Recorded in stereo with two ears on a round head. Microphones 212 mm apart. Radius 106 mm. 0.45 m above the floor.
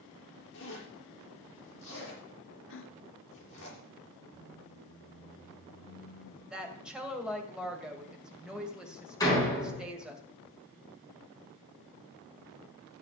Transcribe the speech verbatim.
That cello-like largo with its noiseless suspension stays us.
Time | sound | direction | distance
0.5 | a zipper | 55° left (ahead or behind) | 5.5 m
2.7 | a gasp | 55° left (ahead or behind) | 0.8 m
4.3 | a squeak | 80° left | 4.5 m
6.5 | a woman speaking | 5° right (ahead or behind) | 2 m
9.2 | a door slam | 15° left (ahead or behind) | 4 m